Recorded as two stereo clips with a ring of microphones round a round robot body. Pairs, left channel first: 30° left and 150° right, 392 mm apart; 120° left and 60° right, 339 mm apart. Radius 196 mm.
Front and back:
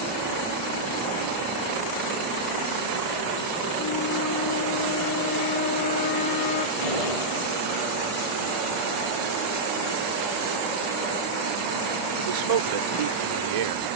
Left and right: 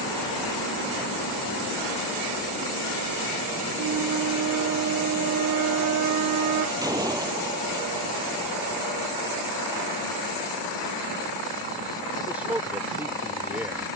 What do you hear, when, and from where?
3.8 s a flute: 15° right
6.8 s a door slam: 20° left
12.2 s a man speaking: 145° right